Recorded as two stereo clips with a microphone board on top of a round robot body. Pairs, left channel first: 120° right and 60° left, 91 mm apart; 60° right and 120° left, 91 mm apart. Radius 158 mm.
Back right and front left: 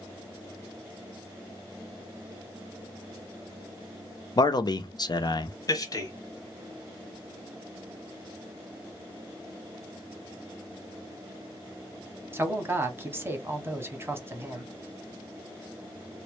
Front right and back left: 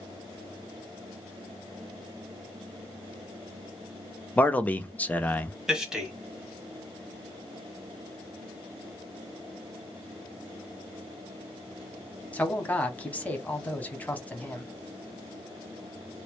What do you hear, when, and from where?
4.4 s a man speaking: 130° right, 0.6 m
5.7 s a man speaking: 160° right, 1.3 m
12.3 s a man speaking: 5° left, 1.0 m